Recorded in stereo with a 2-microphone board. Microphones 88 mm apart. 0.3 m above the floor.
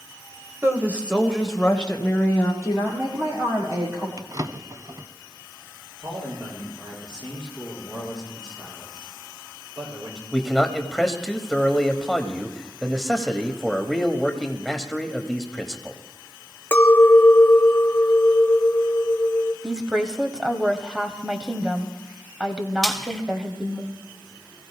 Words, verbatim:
Oh, the soldiers rushed at Miriam. Do not make my arm ache. Paul and Bunny are at the same school of moralists and stylists. But we cannot impress too thoroughly upon you the necessity for a real working mastery of these principles. These bracelets are worth half my kingdom. I do not think there has been more.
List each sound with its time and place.
0.6 s a woman speaking: 25° right (ahead or behind), 1.5 m; by 2.5 s 25° left (ahead or behind), 1.8 m
2.6 s a woman speaking: 30° right (ahead or behind), 7 m
4.2 s a drawer: 45° right (ahead or behind), 0.6 m
6.0 s a man speaking: 65° right (ahead or behind), 7 m
10.3 s a man speaking: 5° left (ahead or behind), 1.3 m
16.7 s a clink: 25° left (ahead or behind), 0.6 m
19.6 s a woman speaking: 10° right (ahead or behind), 1.2 m
22.8 s frying: centre (ahead or behind), 1.7 m